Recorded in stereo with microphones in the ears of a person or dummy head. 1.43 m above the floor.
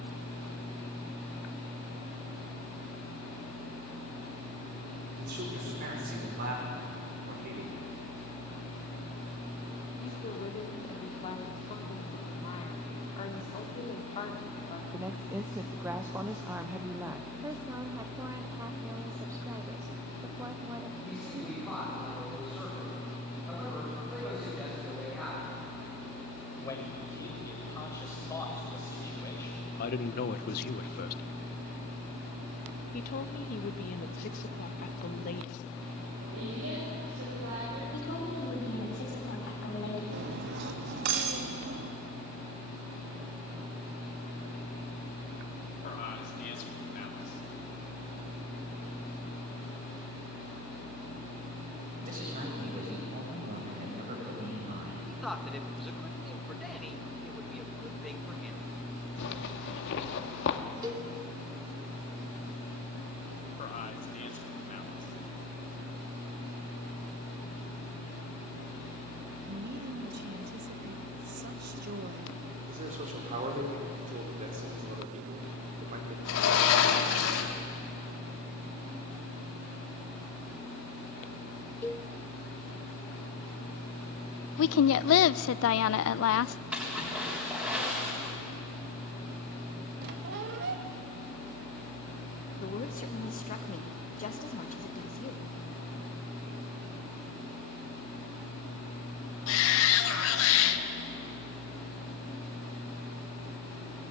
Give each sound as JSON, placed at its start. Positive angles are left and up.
{"t": 5.2, "sound": "a man speaking", "side_deg": -55, "distance_m": 5.5}
{"t": 10.0, "sound": "a woman speaking", "side_deg": 30, "distance_m": 3.0}
{"t": 14.9, "sound": "a woman speaking", "side_deg": -15, "distance_m": 0.8}
{"t": 17.3, "sound": "a woman speaking", "side_deg": -15, "distance_m": 0.7}
{"t": 21.0, "sound": "a man speaking", "side_deg": 5, "distance_m": 9.0}
{"t": 26.6, "sound": "a man speaking", "side_deg": 15, "distance_m": 6.0}
{"t": 29.8, "sound": "a man speaking", "side_deg": 55, "distance_m": 1.1}
{"t": 32.9, "sound": "a woman speaking", "side_deg": 50, "distance_m": 1.4}
{"t": 36.2, "sound": "a woman speaking", "side_deg": -75, "distance_m": 8.0}
{"t": 37.9, "sound": "a woman speaking", "side_deg": 60, "distance_m": 5.0}
{"t": 40.1, "sound": "cutlery clinking", "side_deg": -55, "distance_m": 1.6}
{"t": 45.8, "sound": "a man speaking", "side_deg": 50, "distance_m": 4.0}
{"t": 52.0, "sound": "a man speaking", "side_deg": -45, "distance_m": 6.5}
{"t": 55.1, "sound": "a man speaking", "side_deg": 0, "distance_m": 2.0}
{"t": 59.2, "sound": "a zipper", "side_deg": 70, "distance_m": 2.0}
{"t": 60.8, "sound": "a cowbell", "side_deg": -20, "distance_m": 2.5}
{"t": 63.6, "sound": "a man speaking", "side_deg": 35, "distance_m": 1.5}
{"t": 69.5, "sound": "a woman speaking", "side_deg": -50, "distance_m": 1.4}
{"t": 72.7, "sound": "a man speaking", "side_deg": -40, "distance_m": 4.0}
{"t": 76.2, "sound": "a sliding door", "side_deg": 80, "distance_m": 2.0}
{"t": 81.8, "sound": "a cowbell", "side_deg": 15, "distance_m": 0.9}
{"t": 84.6, "sound": "a woman speaking", "side_deg": 75, "distance_m": 0.5}
{"t": 86.7, "sound": "a splash", "side_deg": -5, "distance_m": 6.5}
{"t": 90.0, "sound": "a squeak", "side_deg": -55, "distance_m": 0.9}
{"t": 92.6, "sound": "a woman speaking", "side_deg": 40, "distance_m": 1.3}
{"t": 99.5, "sound": "a shout", "side_deg": 75, "distance_m": 1.7}